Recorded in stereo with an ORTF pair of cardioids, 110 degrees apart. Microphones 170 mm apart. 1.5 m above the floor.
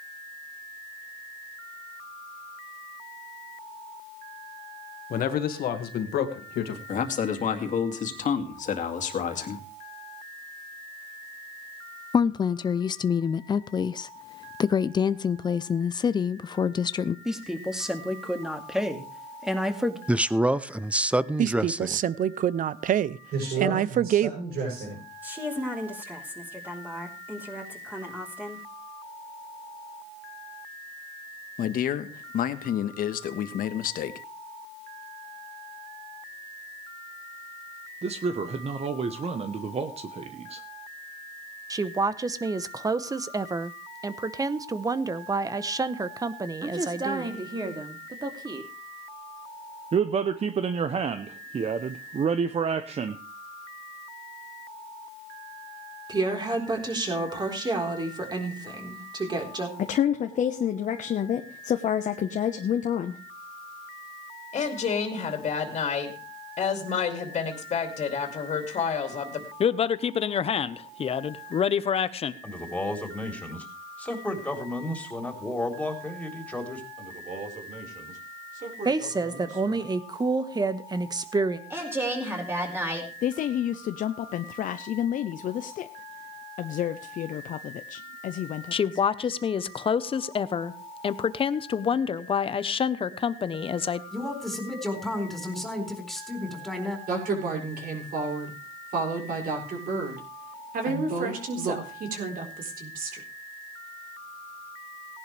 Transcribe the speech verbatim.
Whenever this law has been broken heretofore. Perhaps that is why he holds his tongue, said Alice, rising. Cornplanter used to meet him at Epply's, the great dancing place in the city before district. These people simply could not pay, and I forgave. This rough and sudden These dressing. These people simply could not pay, this and I forgave. And dressing. She is not in distress, Mister Dunbar, interrupted Clement Austin. My dear, my opinion is that we've made a mistake. This river had not always run under the vaults of Hades. She watches me as close as ever and pretends to wonder why I shun her company I'm as I do. I'm just dying to hear them, but they'll keep. You'd better keep it in your hand, he added, ready for action. Pierre had but to show a partiality for anything to get jealous. I turned my face in the direction of it, so far as I could judge, and went on. Aunt Jane had a bad night, as might have been expected after her trials of the... You'd better keep it in your hand, he added, ready for action. Under the laws of nations, separate governments, when at war, blockade each other's... Under the laws of nations, separate... Faye says that only a cool head and experience... Aunt Jane had a bad night. They say he used to jump up and thrash even ladies with a stick, observed Fyodor Pavlovich, as he went up. She watches me as close as ever, and pretends to wonder why I shun her company as I... You ought to submit your tongue to some scientific student of dynamics. Doctor Barden came forward, followed by Doctor Bird. Having refreshed himself, he turned up the steep street.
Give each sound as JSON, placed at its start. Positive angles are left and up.
{"t": 5.1, "sound": "a man speaking", "azimuth_deg": 55, "distance_m": 1.9}
{"t": 6.9, "sound": "a man speaking", "azimuth_deg": 45, "distance_m": 2.5}
{"t": 12.1, "sound": "a woman speaking", "azimuth_deg": 25, "distance_m": 0.5}
{"t": 17.2, "sound": "a woman speaking", "azimuth_deg": -5, "distance_m": 2.0}
{"t": 20.1, "sound": "a man speaking", "azimuth_deg": -5, "distance_m": 0.6}
{"t": 21.4, "sound": "a woman speaking", "azimuth_deg": -50, "distance_m": 0.6}
{"t": 23.3, "sound": "a man speaking", "azimuth_deg": -70, "distance_m": 7.5}
{"t": 25.2, "sound": "a woman speaking", "azimuth_deg": -10, "distance_m": 4.0}
{"t": 31.6, "sound": "a man speaking", "azimuth_deg": 60, "distance_m": 1.4}
{"t": 38.0, "sound": "a man speaking", "azimuth_deg": -35, "distance_m": 1.1}
{"t": 41.7, "sound": "a woman speaking", "azimuth_deg": -20, "distance_m": 0.9}
{"t": 46.6, "sound": "a woman speaking", "azimuth_deg": -25, "distance_m": 3.0}
{"t": 49.9, "sound": "a man speaking", "azimuth_deg": -40, "distance_m": 0.7}
{"t": 56.1, "sound": "a woman speaking", "azimuth_deg": -25, "distance_m": 4.0}
{"t": 59.8, "sound": "a woman speaking", "azimuth_deg": 45, "distance_m": 1.1}
{"t": 64.5, "sound": "a woman speaking", "azimuth_deg": 40, "distance_m": 3.0}
{"t": 69.6, "sound": "a man speaking", "azimuth_deg": 35, "distance_m": 0.9}
{"t": 72.4, "sound": "a man speaking", "azimuth_deg": 10, "distance_m": 3.5}
{"t": 77.0, "sound": "a man speaking", "azimuth_deg": -50, "distance_m": 5.0}
{"t": 78.8, "sound": "a woman speaking", "azimuth_deg": -25, "distance_m": 1.4}
{"t": 81.7, "sound": "a woman speaking", "azimuth_deg": -15, "distance_m": 5.0}
{"t": 83.2, "sound": "a woman speaking", "azimuth_deg": 55, "distance_m": 0.7}
{"t": 88.7, "sound": "a woman speaking", "azimuth_deg": 30, "distance_m": 0.9}
{"t": 94.1, "sound": "a man speaking", "azimuth_deg": 0, "distance_m": 4.5}
{"t": 97.1, "sound": "a woman speaking", "azimuth_deg": -55, "distance_m": 6.5}
{"t": 100.7, "sound": "a woman speaking", "azimuth_deg": -55, "distance_m": 4.0}